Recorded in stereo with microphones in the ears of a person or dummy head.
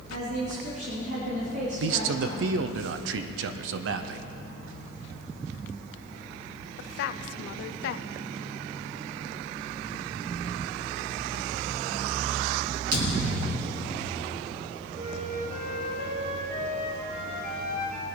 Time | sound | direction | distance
0.1 | a woman speaking | 75° right (ahead or behind) | 3 m
1.8 | a man speaking | 75° right (ahead or behind) | 0.6 m
6.8 | a woman speaking | 70° left (ahead or behind) | 0.6 m
12.9 | a thud | 50° right (ahead or behind) | 3.5 m
14.9 | a flute | 75° right (ahead or behind) | 5 m